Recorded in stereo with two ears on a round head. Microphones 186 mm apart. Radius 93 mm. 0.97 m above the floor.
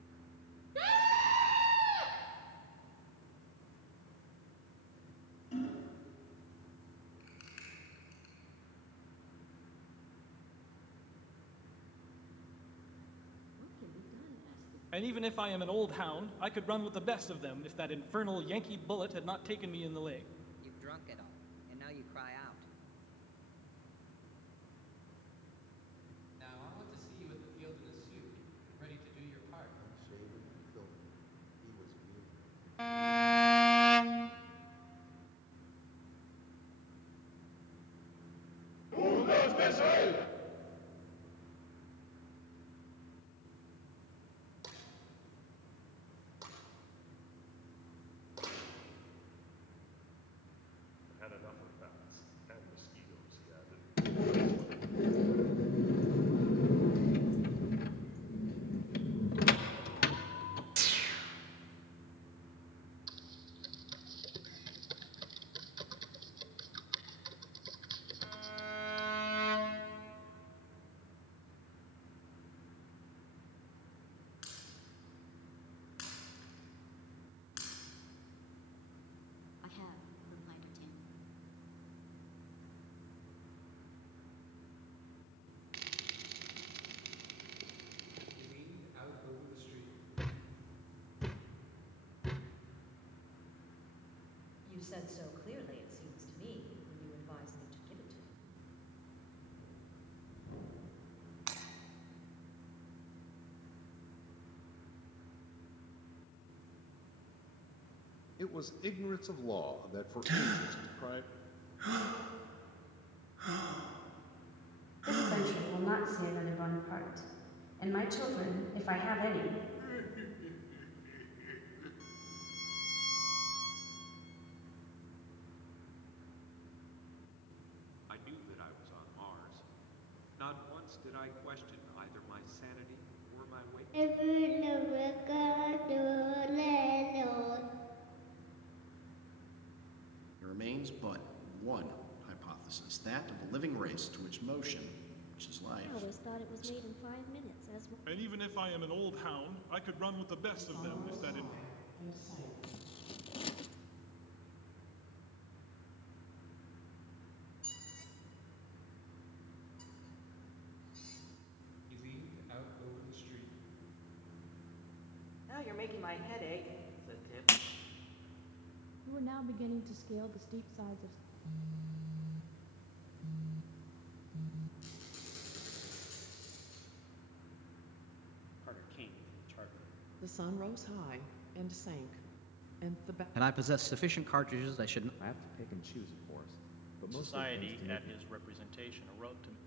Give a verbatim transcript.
And even if I am an old hound, I could run with the best of them if that infernal Yankee bullet had not taken me in the leg. You've drunk it all, and now you cry out. Now I want to see you in the field in a suit, ready to do your part. Unshaven and filthy. He was beautiful. Un, dos, tres, had enough of bats and mosquitoes, he added. I have, replied D'Artagnan. He leaned out over the street. You said so clearly, it seems to me, when you advised me to give it to him. It was ignorance of law that for ages deprived. This century will not see another Bonaparte. And my children, if I have any, I knew that I was on Mars. Not once did I question either my sanity or my weight. There remains but one hypothesis, that of a living race to which motion, which is life. I always thought it was made in five minutes. As well. And even if I am an old hound, I could run with the best of them if that. In He leaned out over the street. Now you're making my head ache, said Tip. You were now beginning to scale the steep sides of. Carter came within charter. The sun rose high and sank, and the ba- And I possess sufficient cartridges I should. I have to pick and choose, of course, but most society, at his representation, wrote to me.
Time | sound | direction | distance
0.8 | a scream | 50° right (ahead or behind) | 1.7 m
5.5 | hammering | 35° left (ahead or behind) | 4 m
7.2 | a rattle | 65° left (ahead or behind) | 7 m
13.6 | a woman speaking | 60° right (ahead or behind) | 2 m
14.9 | a man speaking | 5° right (ahead or behind) | 1.1 m
20.6 | a man speaking | 50° right (ahead or behind) | 1.0 m
26.4 | a man speaking | 5° right (ahead or behind) | 6 m
29.8 | a man speaking | 20° right (ahead or behind) | 3.5 m
32.8 | a violin | 5° left (ahead or behind) | 0.6 m
38.9 | a shout | 45° left (ahead or behind) | 1.2 m
44.6 | a drawer | 15° right (ahead or behind) | 8.5 m
51.1 | a man speaking | 10° right (ahead or behind) | 3.5 m
54.0 | a sliding door | 45° left (ahead or behind) | 1.1 m
60.8 | a whoosh | 45° right (ahead or behind) | 3 m
63.1 | typing on a keyboard | 20° right (ahead or behind) | 0.8 m
68.2 | a violin | 65° right (ahead or behind) | 4 m
74.4 | breaking glass | 70° left (ahead or behind) | 8 m
79.6 | a woman speaking | 75° left (ahead or behind) | 1.9 m
85.7 | frying | 50° right (ahead or behind) | 1.3 m
88.4 | a man speaking | 55° right (ahead or behind) | 4 m
90.2 | a thud | centre (ahead or behind) | 1.3 m
94.7 | a woman speaking | 5° left (ahead or behind) | 5 m
99.2 | breathing | 70° left (ahead or behind) | 6.5 m
101.5 | breaking glass | 70° right (ahead or behind) | 2.5 m
108.4 | a man speaking | 20° left (ahead or behind) | 1.3 m
110.2 | a gasp | 65° right (ahead or behind) | 5 m
115.1 | a woman speaking | 20° left (ahead or behind) | 6 m
119.8 | laughter | 80° left | 3.5 m
122.0 | a violin | 65° left (ahead or behind) | 6 m
128.1 | a man speaking | 75° right (ahead or behind) | 2 m
133.9 | singing | 35° right (ahead or behind) | 2 m
140.4 | a man speaking | 65° right (ahead or behind) | 1.9 m
145.8 | a woman speaking | 30° left (ahead or behind) | 1.3 m
148.1 | a man speaking | 75° right (ahead or behind) | 1.1 m
150.6 | a woman speaking | 25° left (ahead or behind) | 9 m
152.6 | scissors | 25° left (ahead or behind) | 0.6 m
157.6 | a squeak | 5° left (ahead or behind) | 2.5 m
161.9 | a man speaking | 40° right (ahead or behind) | 4 m
165.5 | a man speaking | 10° left (ahead or behind) | 3 m
167.5 | a clap | 10° left (ahead or behind) | 0.6 m
169.1 | a woman speaking | 55° right (ahead or behind) | 0.8 m
171.3 | a phone buzzing | 45° right (ahead or behind) | 0.9 m
174.8 | a squeak | 65° left (ahead or behind) | 9 m
178.6 | a man speaking | 30° left (ahead or behind) | 1.7 m
180.2 | a woman speaking | 40° right (ahead or behind) | 1.0 m
183.3 | a man speaking | 50° right (ahead or behind) | 0.5 m
185.2 | a man speaking | 45° left (ahead or behind) | 0.8 m
187.1 | a man speaking | 5° right (ahead or behind) | 1.4 m